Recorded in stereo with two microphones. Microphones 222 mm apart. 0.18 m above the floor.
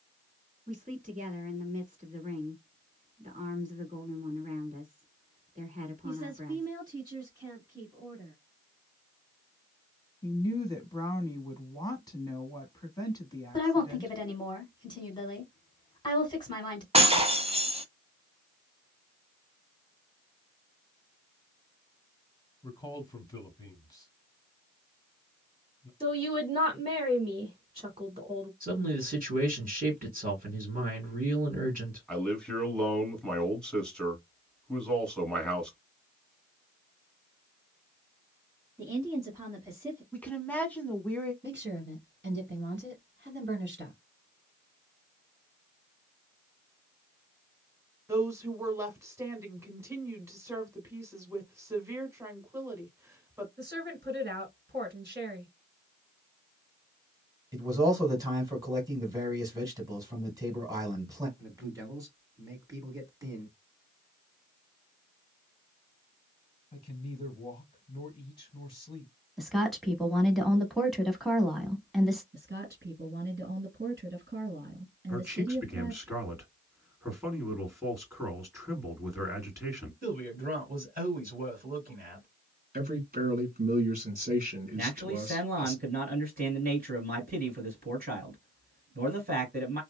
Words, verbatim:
We sleep together in the midst of the ring, the arms of the Golden One around us, their head upon our breast. He says female teachers can't keep order. He knew that Brownie would want to know what prevented the accident. But I won't think of it anymore, continued Lily. I will fix my mind. Recalled from Philippines. So you would not marry me, chuckled the old... Suddenly the situation shaped itself in his mind, real and urgent. I live here alone with my old sister, who is also my house. The Indians upon the Pacific. We can imagine the weary mixture of it, and if they want it, have them burn or stone. Those who were left standing continued to serve the pieces with severe tranquility, but the servant put it out, port and sherry. It was also the time for collecting the various vegetables from the Tabor Island plant. The Blue Devils make people get thin. I can neither walk, nor eat, nor sleep. The Scotch people wanted to own the portrait of Carlyle, and the, the Scotch people wanted to own the portrait of Carlyle. And her cheeks became Car scarlet. Her funny little false curls trembled with her agitation. Sylvia Grant was always worth looking at. Every fairly familiar sensation is Naturally, to us... San Juan could not understand the nature of my pity for this poor child, nor the fact that it might...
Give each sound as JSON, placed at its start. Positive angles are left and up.
{"t": 0.7, "sound": "a woman speaking", "side_deg": -35, "distance_m": 1.8}
{"t": 6.0, "sound": "a woman speaking", "side_deg": -20, "distance_m": 1.6}
{"t": 10.2, "sound": "a woman speaking", "side_deg": 15, "distance_m": 1.1}
{"t": 13.5, "sound": "a woman speaking", "side_deg": 20, "distance_m": 1.6}
{"t": 16.9, "sound": "breaking glass", "side_deg": -25, "distance_m": 0.6}
{"t": 22.6, "sound": "a man speaking", "side_deg": 15, "distance_m": 1.3}
{"t": 26.0, "sound": "a woman speaking", "side_deg": -25, "distance_m": 1.1}
{"t": 28.6, "sound": "a man speaking", "side_deg": -40, "distance_m": 2.5}
{"t": 32.1, "sound": "a man speaking", "side_deg": 5, "distance_m": 1.5}
{"t": 38.8, "sound": "a woman speaking", "side_deg": -15, "distance_m": 1.4}
{"t": 40.1, "sound": "a woman speaking", "side_deg": 5, "distance_m": 1.1}
{"t": 41.4, "sound": "a woman speaking", "side_deg": -50, "distance_m": 2.0}
{"t": 48.1, "sound": "a woman speaking", "side_deg": -15, "distance_m": 1.2}
{"t": 53.6, "sound": "a woman speaking", "side_deg": -50, "distance_m": 2.0}
{"t": 57.5, "sound": "a man speaking", "side_deg": -15, "distance_m": 1.6}
{"t": 61.4, "sound": "a man speaking", "side_deg": -15, "distance_m": 1.8}
{"t": 66.7, "sound": "a man speaking", "side_deg": 25, "distance_m": 1.6}
{"t": 69.4, "sound": "a woman speaking", "side_deg": 0, "distance_m": 1.1}
{"t": 72.3, "sound": "a woman speaking", "side_deg": -45, "distance_m": 2.5}
{"t": 75.1, "sound": "a man speaking", "side_deg": -10, "distance_m": 2.5}
{"t": 80.0, "sound": "a man speaking", "side_deg": -40, "distance_m": 2.0}
{"t": 82.7, "sound": "a man speaking", "side_deg": -40, "distance_m": 1.8}
{"t": 84.8, "sound": "a man speaking", "side_deg": -40, "distance_m": 2.0}